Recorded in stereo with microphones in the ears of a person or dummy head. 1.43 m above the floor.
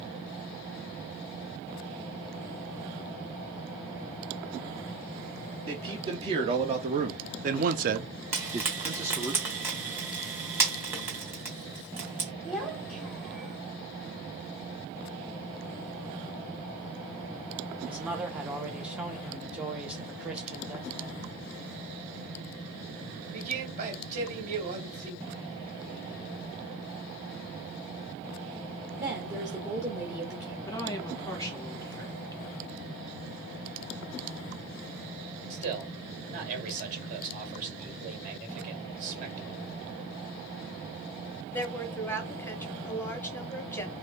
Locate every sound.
5.7 s a man speaking: 25° right (ahead or behind), 1.4 m; by 9.3 s 10° right (ahead or behind), 0.8 m
8.3 s frying: 15° right (ahead or behind), 1.4 m
12.4 s a child speaking: 5° left (ahead or behind), 1.0 m
17.9 s a man speaking: 5° right (ahead or behind), 0.6 m
23.3 s a man speaking: 40° right (ahead or behind), 1.9 m
29.0 s a woman speaking: 15° right (ahead or behind), 1.1 m
30.6 s a woman speaking: 15° left (ahead or behind), 1.1 m
35.5 s a man speaking: 45° right (ahead or behind), 1.8 m
41.5 s a woman speaking: 10° left (ahead or behind), 0.9 m